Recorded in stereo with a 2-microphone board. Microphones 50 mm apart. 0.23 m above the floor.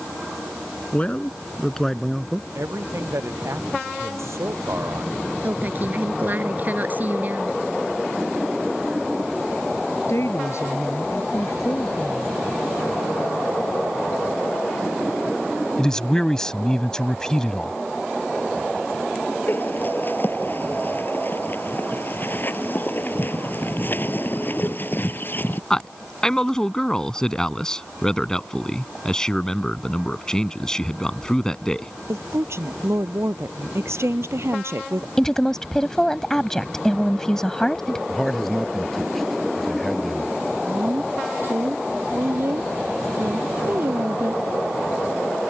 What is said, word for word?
Well, replied my uncle, everything that has happened is so far on. Oh, Becky, I am glad I cannot see you now. Davies and I often think of. It is wearisome even to repeat it all. I'm a little girl, said Alice, rather doubtfully, as she remembered the number of changes she had gone through that day. The fortunate Lord Warburton exchanged a handshake with... Into the most pitiful and abject it will infuse a heart and... The heart has not been touched. If it had been... One, two, three years? Yes, a year, I guess.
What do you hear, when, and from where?
0.9 s a man speaking: 25° left (ahead or behind); by 2.5 s 5° right (ahead or behind)
2.5 s a man speaking: 70° right (ahead or behind)
5.4 s a woman speaking: 40° right (ahead or behind)
10.1 s a woman speaking: 75° left (ahead or behind)
15.8 s a man speaking: 15° left (ahead or behind)
19.5 s a bird: 45° left (ahead or behind)
25.7 s a man speaking: 15° left (ahead or behind)
32.1 s a woman speaking: 65° right (ahead or behind)
35.2 s a woman speaking: 10° left (ahead or behind)
38.1 s a man speaking: 5° left (ahead or behind)
40.6 s a woman speaking: 55° right (ahead or behind)